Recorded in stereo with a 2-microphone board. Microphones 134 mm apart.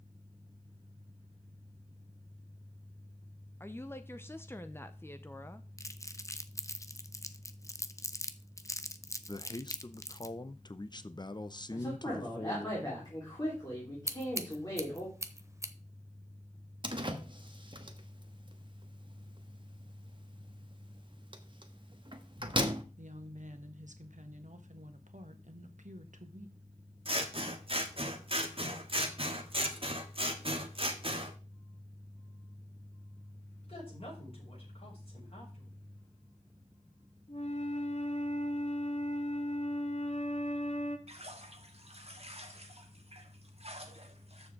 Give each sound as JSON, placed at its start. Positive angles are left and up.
{"t": 3.6, "sound": "a woman speaking", "side_deg": 20, "distance_m": 0.7}
{"t": 5.8, "sound": "crumpling", "side_deg": 20, "distance_m": 0.7}
{"t": 9.3, "sound": "a man speaking", "side_deg": 35, "distance_m": 0.6}
{"t": 11.7, "sound": "a man speaking", "side_deg": 30, "distance_m": 4.0}
{"t": 14.1, "sound": "scissors", "side_deg": -20, "distance_m": 0.9}
{"t": 16.8, "sound": "a door slam", "side_deg": -35, "distance_m": 1.2}
{"t": 23.0, "sound": "a woman speaking", "side_deg": -65, "distance_m": 1.5}
{"t": 27.1, "sound": "scissors", "side_deg": -45, "distance_m": 1.4}
{"t": 33.6, "sound": "a woman speaking", "side_deg": 45, "distance_m": 6.5}
{"t": 37.3, "sound": "a flute", "side_deg": 60, "distance_m": 1.9}
{"t": 41.1, "sound": "a splash", "side_deg": -50, "distance_m": 1.4}